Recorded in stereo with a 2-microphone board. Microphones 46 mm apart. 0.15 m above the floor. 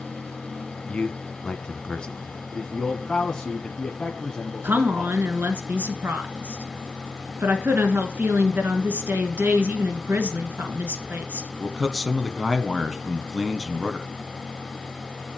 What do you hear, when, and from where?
0.8 s a man speaking: 20° left (ahead or behind), 1.1 m
2.5 s a man speaking: 20° left (ahead or behind), 1.1 m
4.6 s a woman speaking: 55° right (ahead or behind), 1.9 m
11.6 s a man speaking: 15° right (ahead or behind), 1.2 m